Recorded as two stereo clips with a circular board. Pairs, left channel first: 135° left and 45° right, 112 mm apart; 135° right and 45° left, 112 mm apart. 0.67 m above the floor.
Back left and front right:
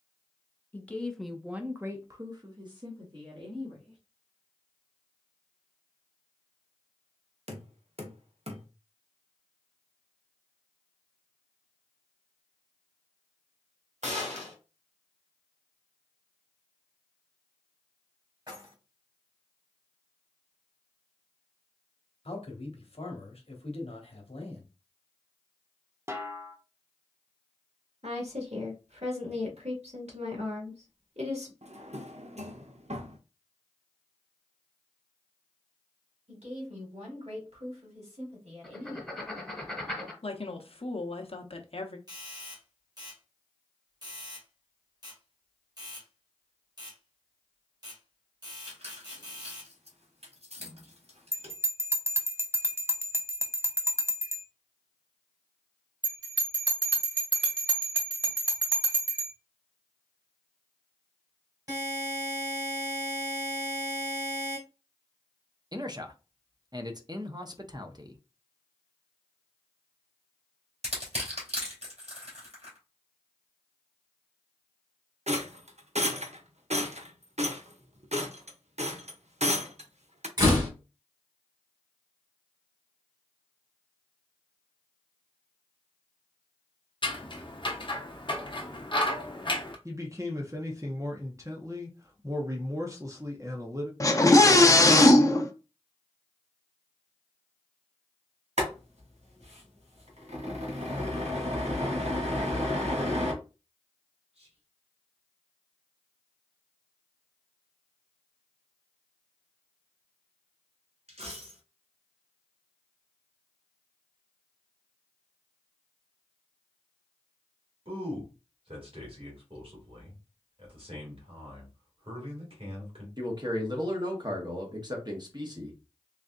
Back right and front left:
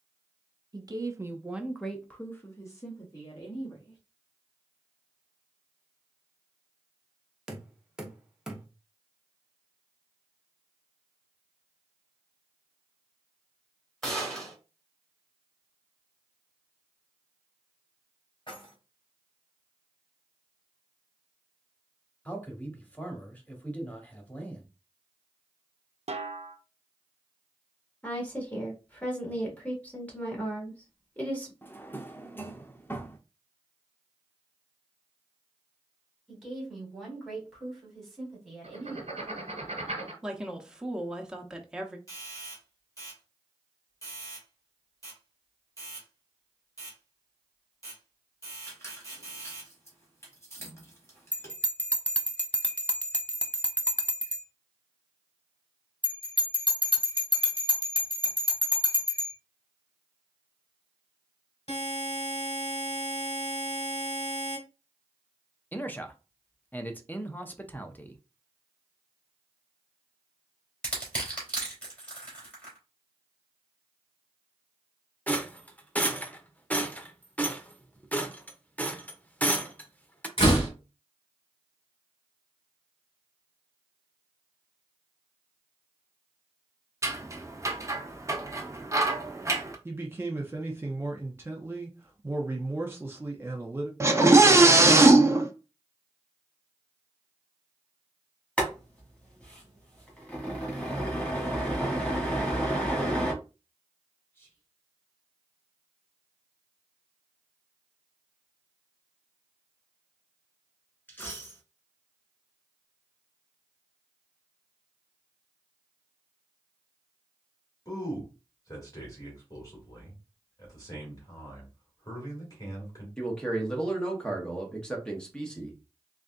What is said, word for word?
He gave me one great proof of his sympathy at any rate. How could we be farmers if we did not have land? I sit here. Presently it creeps into my arms. It is... He gave me one great proof of his sympathy at any rate. Like an old fool, I thought that every... Inertia, and it's in hospitality. He became, if anything, more intently, more remorselessly analytical. Boo, said Stacy explosively, at the same time hurling the can of con- He will carry little or no cargo excepting specie.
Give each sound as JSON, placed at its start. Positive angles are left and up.
{"t": 0.7, "sound": "a woman speaking", "azimuth_deg": 70, "distance_m": 0.7}
{"t": 7.5, "sound": "knocking", "azimuth_deg": -40, "distance_m": 0.9}
{"t": 14.0, "sound": "a gunshot", "azimuth_deg": -50, "distance_m": 1.7}
{"t": 18.5, "sound": "keys jangling", "azimuth_deg": -90, "distance_m": 2.5}
{"t": 22.2, "sound": "a man speaking", "azimuth_deg": 150, "distance_m": 1.2}
{"t": 26.1, "sound": "a snare drum", "azimuth_deg": 20, "distance_m": 0.7}
{"t": 28.0, "sound": "a woman speaking", "azimuth_deg": -60, "distance_m": 1.6}
{"t": 31.6, "sound": "a drawer", "azimuth_deg": -65, "distance_m": 0.5}
{"t": 36.3, "sound": "a woman speaking", "azimuth_deg": -50, "distance_m": 2.5}
{"t": 38.6, "sound": "writing", "azimuth_deg": 50, "distance_m": 1.4}
{"t": 40.2, "sound": "a woman speaking", "azimuth_deg": 125, "distance_m": 0.8}
{"t": 42.1, "sound": "a doorbell", "azimuth_deg": -85, "distance_m": 2.5}
{"t": 48.7, "sound": "a squeak", "azimuth_deg": -70, "distance_m": 2.0}
{"t": 51.3, "sound": "a bell", "azimuth_deg": -75, "distance_m": 0.5}
{"t": 56.0, "sound": "a bell", "azimuth_deg": 60, "distance_m": 1.5}
{"t": 61.7, "sound": "a buzzer", "azimuth_deg": -105, "distance_m": 1.6}
{"t": 65.7, "sound": "a man speaking", "azimuth_deg": -70, "distance_m": 0.6}
{"t": 70.8, "sound": "crushing", "azimuth_deg": -55, "distance_m": 2.5}
{"t": 75.3, "sound": "a rattle", "azimuth_deg": -60, "distance_m": 0.6}
{"t": 80.4, "sound": "a door slam", "azimuth_deg": -100, "distance_m": 2.0}
{"t": 87.0, "sound": "scissors", "azimuth_deg": 100, "distance_m": 0.8}
{"t": 89.8, "sound": "a man speaking", "azimuth_deg": -10, "distance_m": 0.7}
{"t": 94.0, "sound": "a scream", "azimuth_deg": 95, "distance_m": 0.8}
{"t": 98.6, "sound": "boiling", "azimuth_deg": -55, "distance_m": 1.6}
{"t": 104.3, "sound": "whispering", "azimuth_deg": -65, "distance_m": 2.5}
{"t": 111.1, "sound": "a dropped coin", "azimuth_deg": -65, "distance_m": 1.5}
{"t": 117.8, "sound": "a man speaking", "azimuth_deg": -80, "distance_m": 2.5}
{"t": 123.2, "sound": "a man speaking", "azimuth_deg": -55, "distance_m": 1.1}